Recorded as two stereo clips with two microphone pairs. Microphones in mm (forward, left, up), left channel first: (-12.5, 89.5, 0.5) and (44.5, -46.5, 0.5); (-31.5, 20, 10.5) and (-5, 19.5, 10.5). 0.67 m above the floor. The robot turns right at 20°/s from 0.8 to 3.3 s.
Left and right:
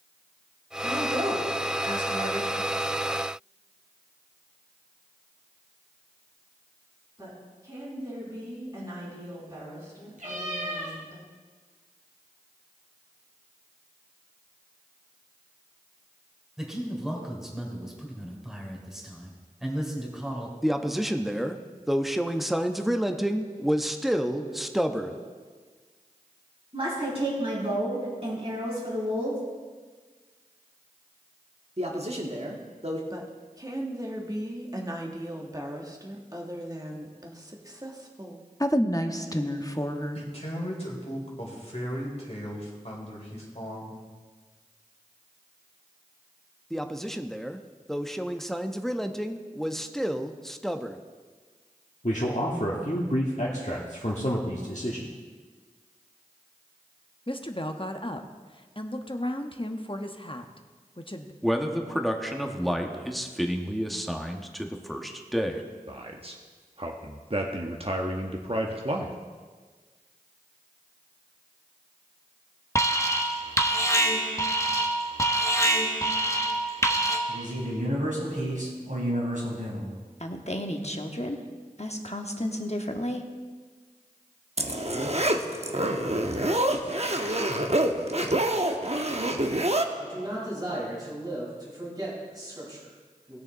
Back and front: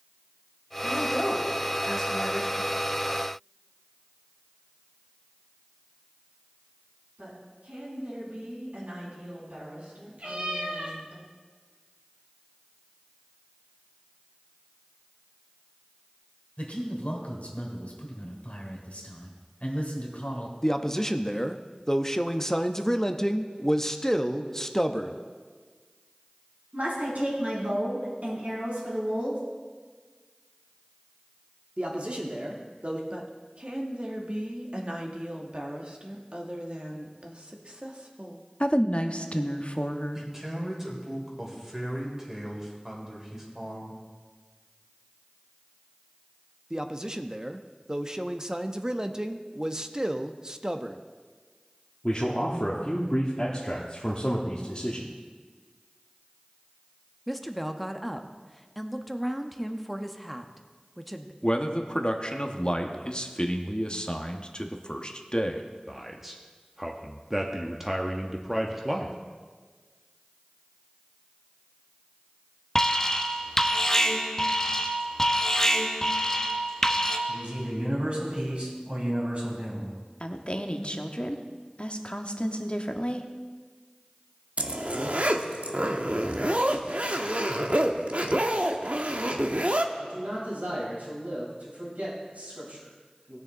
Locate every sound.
0.8 s a woman speaking: 120° right, 3.5 m; by 2.5 s 90° right, 3.5 m
7.2 s a woman speaking: 5° right, 5 m
10.2 s a cat meowing: 35° right, 3.5 m
16.6 s a man speaking: 155° right, 2.5 m
20.6 s a man speaking: 155° right, 0.6 m
26.7 s a woman speaking: 20° right, 5.5 m
31.8 s a man speaking: 30° right, 1.2 m
33.1 s a woman speaking: 15° right, 1.4 m
38.6 s a woman speaking: 170° left, 0.9 m
40.1 s a man speaking: 70° left, 3 m
46.7 s a man speaking: 30° left, 0.6 m
52.0 s a man speaking: 135° left, 1.3 m
57.3 s a woman speaking: 95° left, 0.7 m
61.4 s a man speaking: 160° right, 0.9 m
65.9 s a man speaking: 80° right, 0.8 m
72.8 s an alarm: 145° left, 1.0 m
77.3 s a man speaking: 40° right, 3.5 m
80.2 s a woman speaking: 145° left, 1.0 m
84.6 s a zipper: 25° right, 0.8 m
90.0 s a man speaking: 5° right, 5 m